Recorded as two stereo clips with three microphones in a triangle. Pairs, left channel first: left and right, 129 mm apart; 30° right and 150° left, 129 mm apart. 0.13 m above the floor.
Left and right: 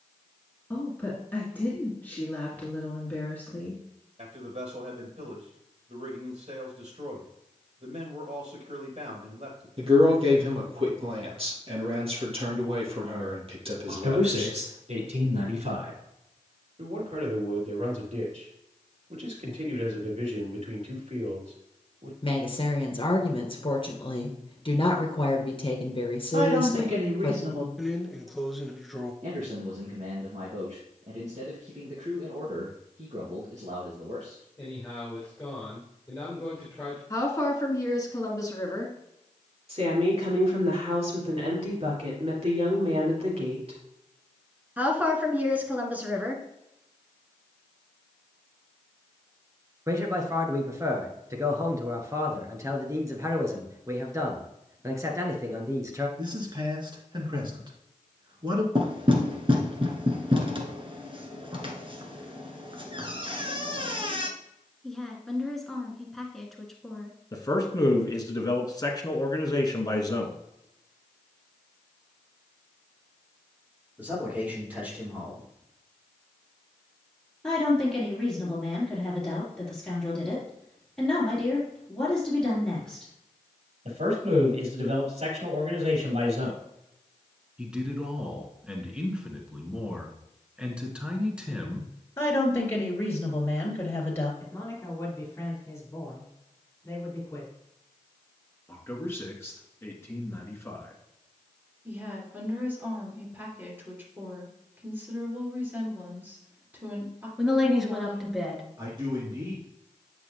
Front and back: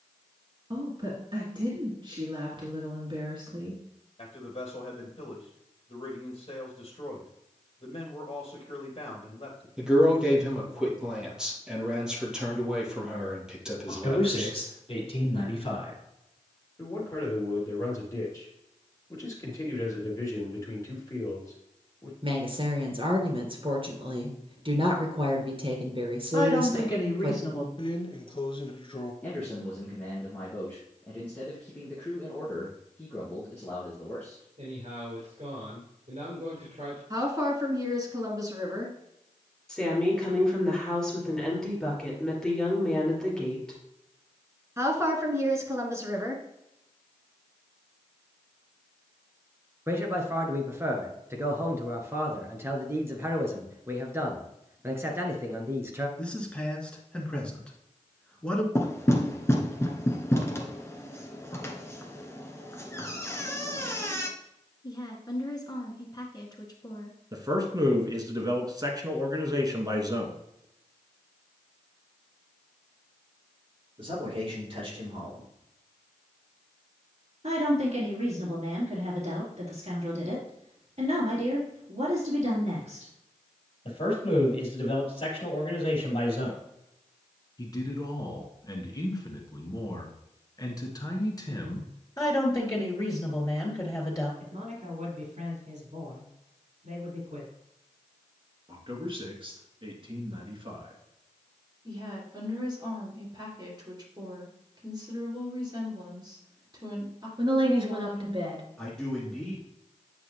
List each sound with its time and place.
0.7 s a woman speaking: 155° left, 2 m
4.2 s a man speaking: 70° right, 3 m
9.8 s a man speaking: 125° right, 3 m
13.9 s a man speaking: 70° right, 4 m
16.8 s a man speaking: 90° right, 3.5 m
22.2 s a woman speaking: 120° left, 1.7 m
26.3 s a woman speaking: 85° right, 4 m
27.8 s a drawer: straight ahead, 0.9 m
29.2 s a man speaking: 105° right, 2.5 m
34.6 s a man speaking: 165° left, 3.5 m
37.1 s a woman speaking: 120° left, 1.6 m
39.7 s a woman speaking: 115° right, 3 m
44.8 s a woman speaking: 160° right, 1.3 m
49.9 s a man speaking: 145° right, 1.5 m
56.2 s a man speaking: 110° right, 1.7 m
58.8 s knocking: 90° right, 1.1 m
64.8 s a woman speaking: straight ahead, 1.4 m
67.3 s a man speaking: 120° left, 1.2 m
74.0 s a man speaking: 165° right, 4 m
77.4 s a woman speaking: 175° left, 3.5 m
83.8 s a man speaking: 70° right, 3.5 m
87.6 s a man speaking: 15° right, 1.4 m
92.2 s a woman speaking: 25° left, 1.7 m
94.4 s a man speaking: 155° left, 3.5 m
98.7 s a man speaking: 150° left, 1.8 m
101.8 s a woman speaking: 160° right, 3 m
107.4 s a woman speaking: 175° right, 2 m
108.8 s a man speaking: 110° right, 2.0 m